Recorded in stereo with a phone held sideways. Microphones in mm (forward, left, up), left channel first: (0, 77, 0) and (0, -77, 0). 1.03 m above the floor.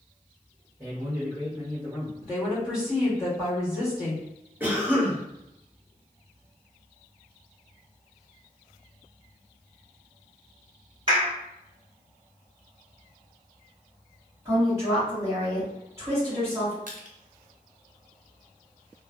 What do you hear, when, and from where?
0.8 s a man speaking: 20° right (ahead or behind), 1.2 m; by 2.1 s 10° right (ahead or behind), 1.9 m
2.2 s a woman speaking: 5° right (ahead or behind), 1.8 m
4.6 s a cough: 10° right (ahead or behind), 1.7 m
11.1 s a clap: 35° right (ahead or behind), 1.6 m
14.4 s a woman speaking: 20° right (ahead or behind), 1.9 m
16.9 s crushing: 60° right (ahead or behind), 0.7 m